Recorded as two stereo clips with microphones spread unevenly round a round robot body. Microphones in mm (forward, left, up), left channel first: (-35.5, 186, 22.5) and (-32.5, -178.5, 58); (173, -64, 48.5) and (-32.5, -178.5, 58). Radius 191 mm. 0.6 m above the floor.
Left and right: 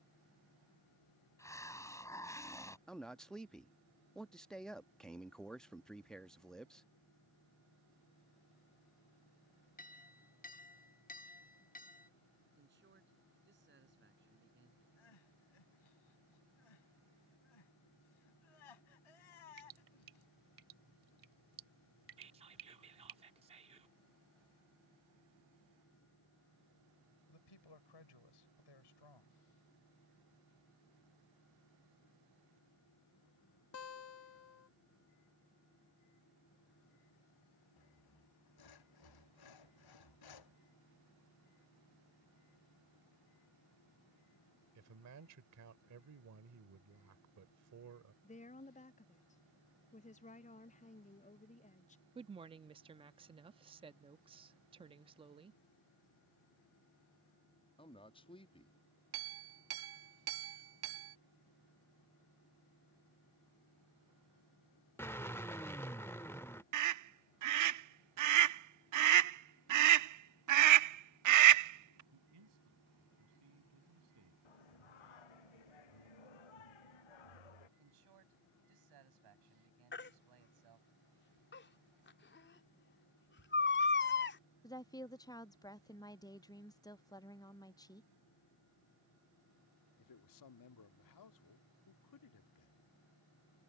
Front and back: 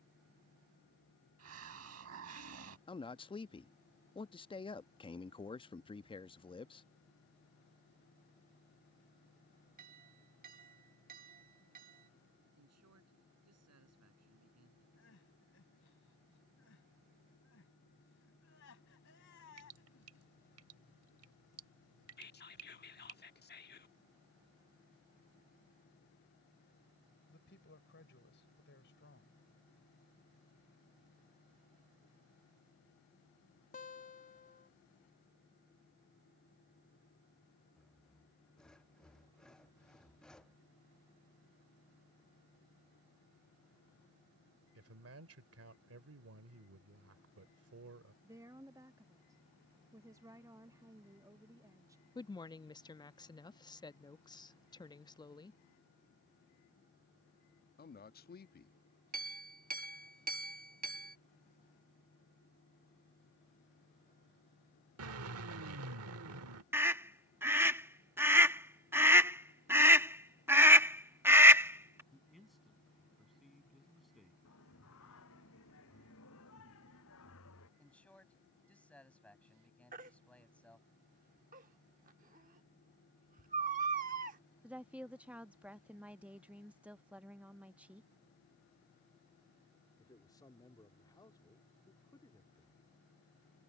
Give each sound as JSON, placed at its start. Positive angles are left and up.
{"t": 1.4, "sound": "a hiss", "azimuth_deg": 175}
{"t": 2.9, "sound": "a man speaking", "azimuth_deg": 20}
{"t": 9.8, "sound": "a clink", "azimuth_deg": 155}
{"t": 12.6, "sound": "a man speaking", "azimuth_deg": -150}
{"t": 15.0, "sound": "crying", "azimuth_deg": 80}
{"t": 19.6, "sound": "dripping", "azimuth_deg": -145}
{"t": 22.2, "sound": "whispering", "azimuth_deg": -15}
{"t": 27.3, "sound": "a man speaking", "azimuth_deg": 80}
{"t": 33.7, "sound": "a guitar", "azimuth_deg": 70}
{"t": 37.8, "sound": "sawing", "azimuth_deg": 115}
{"t": 44.8, "sound": "a man speaking", "azimuth_deg": -135}
{"t": 48.2, "sound": "a woman speaking", "azimuth_deg": 135}
{"t": 52.1, "sound": "a woman speaking", "azimuth_deg": -20}
{"t": 57.8, "sound": "a man speaking", "azimuth_deg": 30}
{"t": 59.1, "sound": "a clink", "azimuth_deg": -100}
{"t": 65.0, "sound": "a drill", "azimuth_deg": 175}
{"t": 66.7, "sound": "a scream", "azimuth_deg": -70}
{"t": 72.1, "sound": "a man speaking", "azimuth_deg": -60}
{"t": 74.5, "sound": "singing", "azimuth_deg": 80}
{"t": 77.8, "sound": "a man speaking", "azimuth_deg": -55}
{"t": 79.9, "sound": "a baby crying", "azimuth_deg": 150}
{"t": 84.6, "sound": "a woman speaking", "azimuth_deg": 130}
{"t": 90.0, "sound": "a man speaking", "azimuth_deg": 105}